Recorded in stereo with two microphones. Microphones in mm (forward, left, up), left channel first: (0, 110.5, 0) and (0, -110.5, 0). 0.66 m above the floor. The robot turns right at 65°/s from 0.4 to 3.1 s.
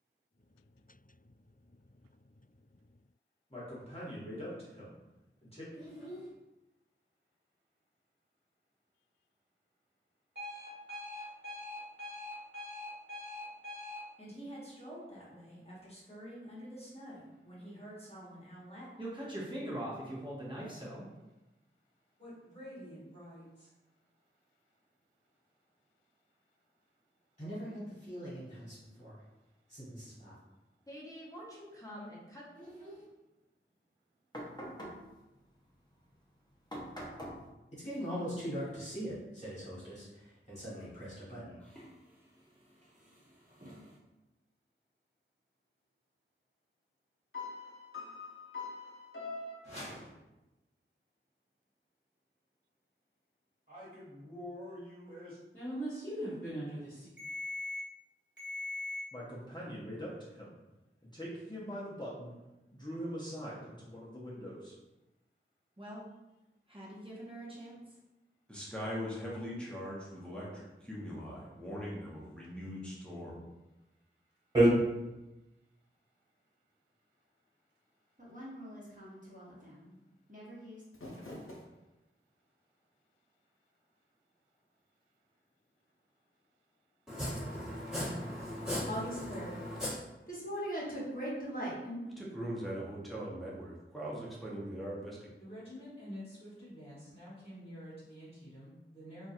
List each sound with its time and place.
3.5 s a man speaking: 25° left (ahead or behind), 1.1 m
5.7 s a child speaking: centre (ahead or behind), 1.7 m
10.3 s an alarm clock: 60° right (ahead or behind), 1.1 m
14.2 s a woman speaking: 30° left (ahead or behind), 0.9 m
19.0 s a man speaking: 20° right (ahead or behind), 0.8 m
22.2 s a woman speaking: 30° left (ahead or behind), 1.9 m
27.4 s a man speaking: 35° left (ahead or behind), 1.9 m
30.9 s a woman speaking: 15° left (ahead or behind), 0.6 m
32.5 s a child speaking: 40° right (ahead or behind), 1.2 m
34.3 s knocking: 20° left (ahead or behind), 0.5 m
37.7 s a man speaking: 30° left (ahead or behind), 1.8 m
41.6 s footsteps: 5° left (ahead or behind), 1.0 m; by 44.0 s 40° right (ahead or behind), 1.4 m
47.3 s a piano: 70° left (ahead or behind), 0.6 m
49.6 s a whoosh: 30° left (ahead or behind), 1.1 m
53.7 s a man speaking: 45° right (ahead or behind), 1.3 m
55.5 s a woman speaking: 10° left (ahead or behind), 1.4 m
57.2 s a ringtone: 55° right (ahead or behind), 0.9 m
59.1 s a man speaking: 20° left (ahead or behind), 0.6 m
65.8 s a woman speaking: 25° right (ahead or behind), 0.7 m
68.5 s a man speaking: 5° left (ahead or behind), 0.7 m
74.5 s hammering: 20° right (ahead or behind), 1.5 m
78.2 s a woman speaking: 35° right (ahead or behind), 1.1 m
80.9 s crumpling: 75° left (ahead or behind), 0.5 m
87.1 s chopping: 5° right (ahead or behind), 1.1 m
88.9 s a woman speaking: 40° left (ahead or behind), 1.0 m
92.0 s a man speaking: centre (ahead or behind), 0.6 m
95.4 s a woman speaking: 30° left (ahead or behind), 1.6 m